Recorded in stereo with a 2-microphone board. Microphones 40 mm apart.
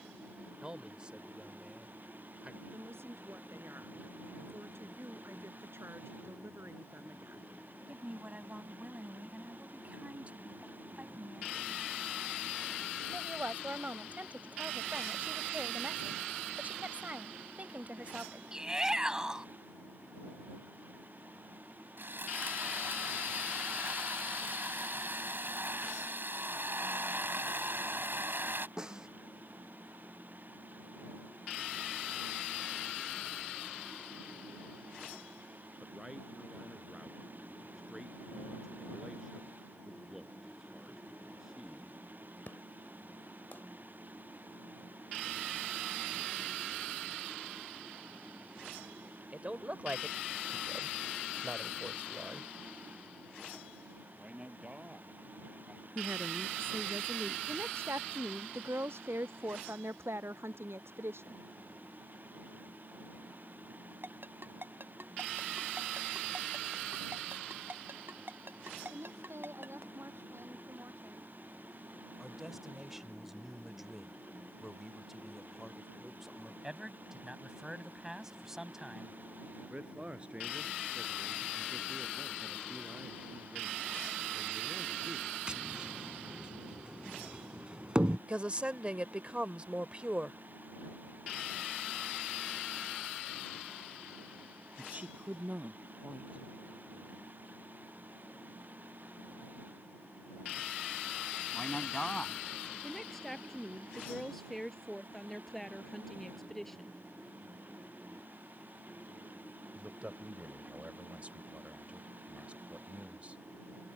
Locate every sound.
0.6 s a man speaking: 25° right (ahead or behind)
2.7 s a woman speaking: 80° right
7.9 s a woman speaking: 35° right (ahead or behind)
13.1 s a woman speaking: 40° right (ahead or behind)
18.5 s a shout: 15° right (ahead or behind)
22.0 s sawing: 60° right (ahead or behind)
28.8 s a snare drum: 15° right (ahead or behind)
35.8 s a man speaking: 10° right (ahead or behind)
42.5 s an explosion: 50° left (ahead or behind)
49.3 s a man speaking: 35° right (ahead or behind)
54.2 s a man speaking: 25° right (ahead or behind)
56.0 s a woman speaking: 55° right (ahead or behind)
57.5 s a woman speaking: 75° right (ahead or behind)
64.0 s a ringtone: 60° right (ahead or behind)
68.9 s a woman speaking: 85° right
72.2 s a man speaking: 5° right (ahead or behind)
76.6 s a man speaking: 10° right (ahead or behind)
79.5 s a man speaking: 30° right (ahead or behind)
85.5 s tapping: 25° right (ahead or behind)
88.3 s a woman speaking: 30° right (ahead or behind)
94.8 s a woman speaking: 35° right (ahead or behind)
101.5 s a man speaking: 20° left (ahead or behind)
102.8 s a woman speaking: 5° left (ahead or behind)
109.8 s a man speaking: 35° right (ahead or behind)